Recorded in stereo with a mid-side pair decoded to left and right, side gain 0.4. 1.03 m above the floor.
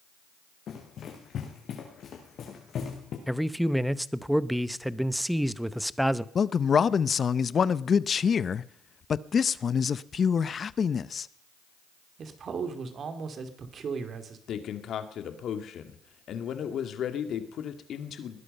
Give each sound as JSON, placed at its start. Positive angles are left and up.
{"t": 0.7, "sound": "running footsteps", "azimuth_deg": 65, "distance_m": 4.5}
{"t": 3.3, "sound": "a man speaking", "azimuth_deg": 0, "distance_m": 0.9}
{"t": 6.3, "sound": "a man speaking", "azimuth_deg": 50, "distance_m": 0.6}
{"t": 12.2, "sound": "a man speaking", "azimuth_deg": -55, "distance_m": 2.5}
{"t": 14.5, "sound": "a man speaking", "azimuth_deg": 70, "distance_m": 2.0}